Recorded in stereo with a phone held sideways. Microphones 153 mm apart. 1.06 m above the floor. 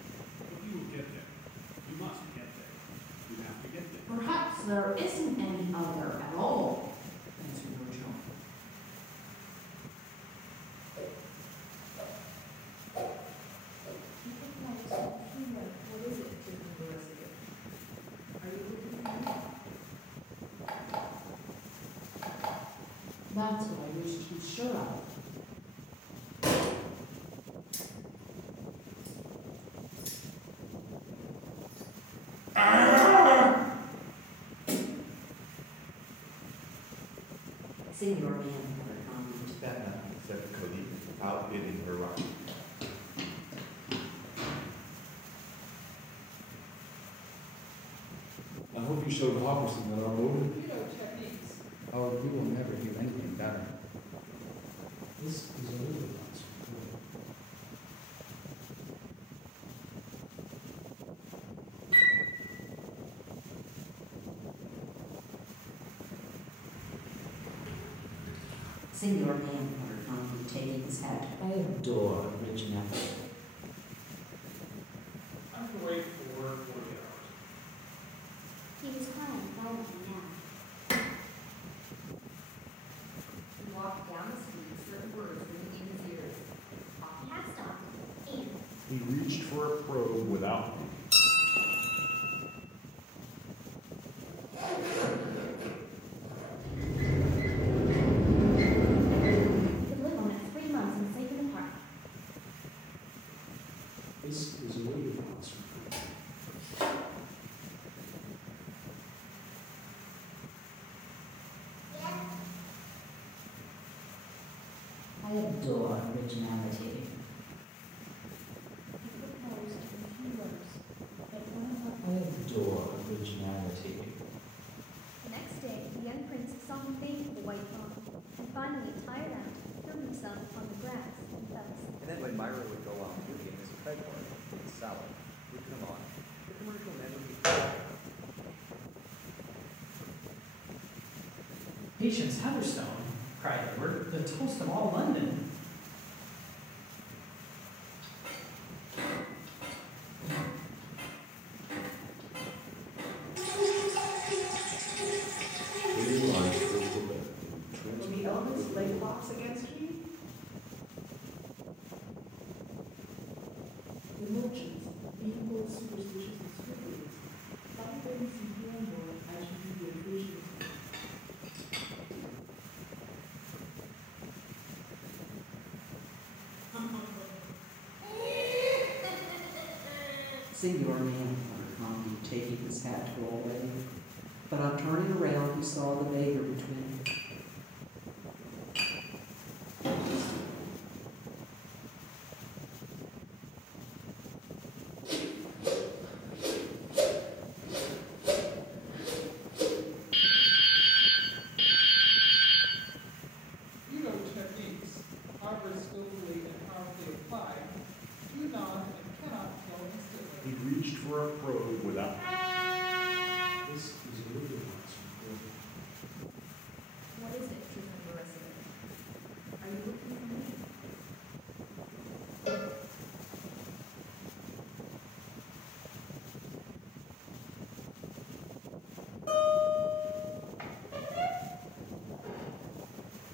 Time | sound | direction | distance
0.5 | a man speaking | 70° left (ahead or behind) | 0.8 m
4.1 | a woman speaking | 15° right (ahead or behind) | 1.4 m
11.0 | a whoosh | 10° left (ahead or behind) | 2 m
14.2 | a woman speaking | 60° left (ahead or behind) | 1.2 m
15.8 | a woman speaking | 15° left (ahead or behind) | 1.1 m
19.1 | an alarm clock | 10° right (ahead or behind) | 1.3 m
23.3 | a woman speaking | 15° left (ahead or behind) | 0.6 m
26.4 | a thud | 25° left (ahead or behind) | 1.1 m
27.7 | keys jangling | 40° left (ahead or behind) | 0.6 m
32.5 | a shout | 50° right (ahead or behind) | 0.6 m
34.7 | a snare drum | 10° right (ahead or behind) | 1.2 m
37.9 | a woman speaking | 10° right (ahead or behind) | 0.9 m
39.6 | a man speaking | 50° right (ahead or behind) | 0.8 m
42.2 | running footsteps | 55° left (ahead or behind) | 2.0 m
44.4 | a gunshot | 45° right (ahead or behind) | 1.6 m
48.7 | a man speaking | 55° left (ahead or behind) | 0.9 m
50.5 | a woman speaking | 45° left (ahead or behind) | 1.0 m
51.9 | a man speaking | 70° left (ahead or behind) | 0.5 m
55.2 | a man speaking | 60° left (ahead or behind) | 1.9 m
61.9 | a flute | 35° right (ahead or behind) | 0.5 m
66.8 | footsteps | 15° left (ahead or behind) | 1.4 m
68.9 | a woman speaking | 20° right (ahead or behind) | 1.2 m
71.4 | a woman speaking | 45° left (ahead or behind) | 0.8 m
72.9 | a snare drum | 25° left (ahead or behind) | 1.4 m
75.5 | a man speaking | 30° left (ahead or behind) | 1.8 m
78.8 | a woman speaking | 30° right (ahead or behind) | 0.7 m
80.9 | a clap | 40° left (ahead or behind) | 0.9 m
83.6 | a woman speaking | 25° left (ahead or behind) | 1.0 m
87.2 | a woman speaking | 10° right (ahead or behind) | 1.3 m
88.9 | a man speaking | 25° left (ahead or behind) | 0.6 m
91.1 | a bell | 50° right (ahead or behind) | 0.7 m
94.2 | a zipper | 35° right (ahead or behind) | 1.1 m
96.6 | a sliding door | 20° left (ahead or behind) | 1.2 m
99.8 | a woman speaking | 10° left (ahead or behind) | 0.7 m
104.2 | a man speaking | 65° left (ahead or behind) | 1.6 m
105.9 | chopping | 35° right (ahead or behind) | 1.3 m
111.8 | a child speaking | 15° left (ahead or behind) | 2 m
115.2 | a woman speaking | 20° left (ahead or behind) | 1.6 m
119.0 | a woman speaking | 30° right (ahead or behind) | 1.0 m
122.0 | a woman speaking | 45° left (ahead or behind) | 1.0 m
125.2 | a woman speaking | 20° left (ahead or behind) | 0.6 m
132.0 | a man speaking | 20° right (ahead or behind) | 0.5 m
137.4 | a gunshot | 5° right (ahead or behind) | 0.7 m
142.0 | a man speaking | 20° right (ahead or behind) | 1.2 m
148.0 | a squeak | 40° right (ahead or behind) | 0.8 m
153.4 | dripping | 60° right (ahead or behind) | 0.7 m
155.9 | a man speaking | 55° right (ahead or behind) | 0.6 m
158.0 | a woman speaking | 20° left (ahead or behind) | 2 m
164.2 | a woman speaking | 15° right (ahead or behind) | 1.9 m
170.6 | a clink | 70° right (ahead or behind) | 0.6 m
172.1 | writing | 60° right (ahead or behind) | 0.8 m
176.7 | laughter | 30° right (ahead or behind) | 1.4 m
178.0 | laughter | 20° right (ahead or behind) | 0.6 m
180.5 | a woman speaking | 35° right (ahead or behind) | 0.6 m
187.1 | tapping | 5° left (ahead or behind) | 1.2 m
189.8 | a drawer | 45° left (ahead or behind) | 1.0 m
195.1 | a whoosh | 30° right (ahead or behind) | 0.9 m
200.1 | dripping | 45° right (ahead or behind) | 0.9 m
203.9 | a woman speaking | 35° right (ahead or behind) | 0.9 m
210.4 | a man speaking | 10° left (ahead or behind) | 0.7 m
212.2 | a trumpet | 80° left | 1.4 m
213.7 | a man speaking | 45° left (ahead or behind) | 1.2 m
217.2 | a woman speaking | 15° left (ahead or behind) | 0.8 m
222.5 | a cowbell | 50° left (ahead or behind) | 0.7 m
229.3 | a guitar | 60° left (ahead or behind) | 1.5 m
230.6 | a squeak | 15° right (ahead or behind) | 0.7 m